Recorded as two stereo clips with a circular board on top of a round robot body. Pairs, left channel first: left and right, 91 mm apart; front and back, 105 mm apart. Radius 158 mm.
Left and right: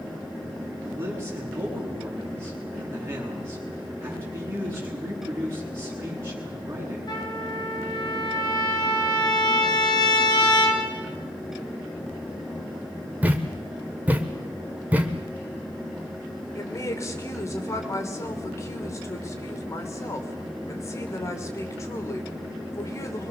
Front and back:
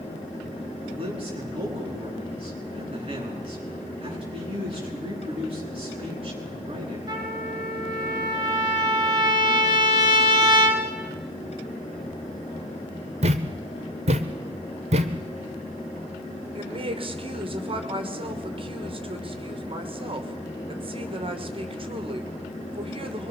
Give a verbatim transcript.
Lips and vocal organs and the hands have to be used to reproduce speech and writing. It may excuse if I myself accuse to excuse myself, and see that I speak truly, for here the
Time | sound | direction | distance
0.8 | a man speaking | 155° right | 10 m
7.1 | a trumpet | 130° left | 5 m
13.2 | a thud | 165° right | 1.2 m
16.6 | a woman speaking | 150° left | 2.5 m